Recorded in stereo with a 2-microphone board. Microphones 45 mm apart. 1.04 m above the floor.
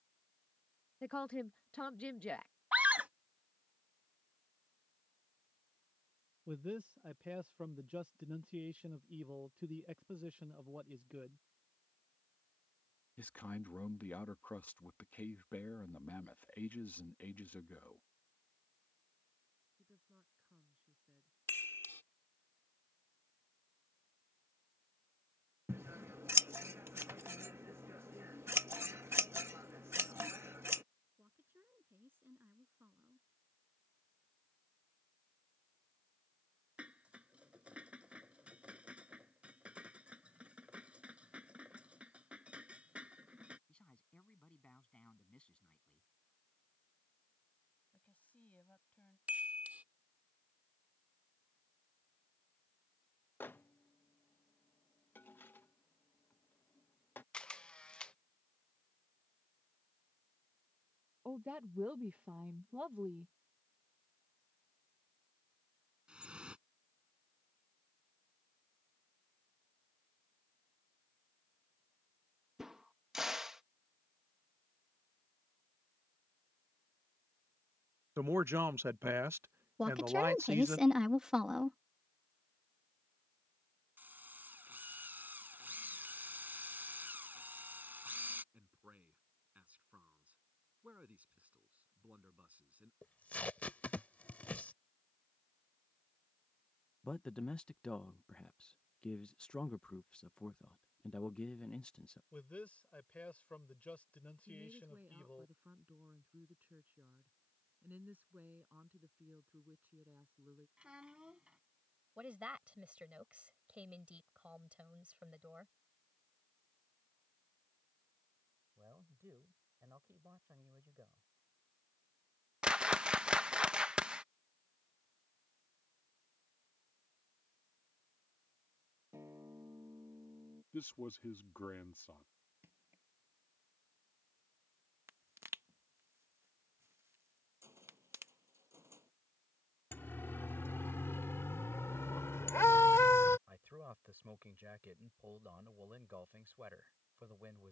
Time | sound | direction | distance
1.0 | a woman speaking | 25° left (ahead or behind) | ?
2.7 | a scream | 35° right (ahead or behind) | ?
6.5 | a man speaking | 30° right (ahead or behind) | ?
13.2 | a man speaking | 40° left (ahead or behind) | ?
19.8 | a woman speaking | 30° right (ahead or behind) | ?
21.5 | a chime | 60° left (ahead or behind) | ?
25.7 | scissors | 70° right (ahead or behind) | ?
31.2 | a woman speaking | 55° right (ahead or behind) | ?
36.8 | dishes clattering | 25° right (ahead or behind) | ?
43.7 | a man speaking | 25° left (ahead or behind) | ?
47.9 | a woman speaking | 35° left (ahead or behind) | ?
49.3 | a chime | 35° right (ahead or behind) | ?
53.4 | a microwave | 50° left (ahead or behind) | ?
57.3 | a camera shutter | 20° left (ahead or behind) | ?
61.2 | a woman speaking | 35° right (ahead or behind) | ?
66.1 | dripping | 20° right (ahead or behind) | ?
72.6 | a crack | 10° right (ahead or behind) | ?
78.2 | a man speaking | 70° right (ahead or behind) | ?
79.8 | a woman speaking | 20° right (ahead or behind) | ?
84.0 | a drill | 45° right (ahead or behind) | ?
88.5 | a man speaking | 30° right (ahead or behind) | ?
93.0 | tape being pulled | 40° left (ahead or behind) | ?
97.0 | a man speaking | 25° left (ahead or behind) | ?
102.3 | a man speaking | 35° left (ahead or behind) | ?
104.5 | a woman speaking | 40° right (ahead or behind) | ?
110.8 | a child speaking | 20° right (ahead or behind) | ?
112.2 | a woman speaking | 30° right (ahead or behind) | ?
118.8 | a man speaking | 85° right | ?
122.6 | a whoosh | 25° right (ahead or behind) | ?
129.1 | a guitar | 75° right (ahead or behind) | ?
130.7 | a man speaking | 50° left (ahead or behind) | ?
132.6 | crushing | 70° right (ahead or behind) | ?
135.1 | a pop | 70° right (ahead or behind) | ?
137.6 | a cupboard door | 85° right | ?
139.9 | a siren | 50° left (ahead or behind) | ?
143.5 | a man speaking | 45° right (ahead or behind) | ?